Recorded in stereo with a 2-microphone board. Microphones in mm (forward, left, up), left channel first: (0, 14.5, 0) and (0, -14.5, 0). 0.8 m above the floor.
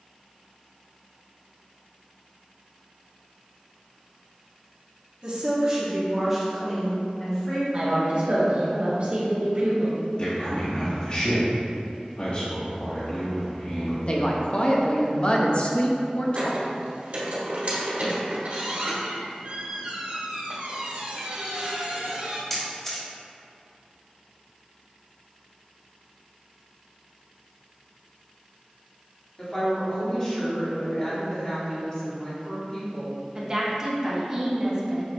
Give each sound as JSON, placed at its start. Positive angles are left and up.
{"t": 5.2, "sound": "a woman speaking", "side_deg": -40, "distance_m": 1.5}
{"t": 7.7, "sound": "a woman speaking", "side_deg": -55, "distance_m": 1.3}
{"t": 10.2, "sound": "a man speaking", "side_deg": 40, "distance_m": 0.7}
{"t": 14.1, "sound": "a woman speaking", "side_deg": 40, "distance_m": 0.6}
{"t": 16.4, "sound": "a squeak", "side_deg": -55, "distance_m": 1.1}
{"t": 22.5, "sound": "a camera shutter", "side_deg": 15, "distance_m": 1.0}
{"t": 29.4, "sound": "a woman speaking", "side_deg": 20, "distance_m": 1.7}
{"t": 33.4, "sound": "a woman speaking", "side_deg": -25, "distance_m": 1.0}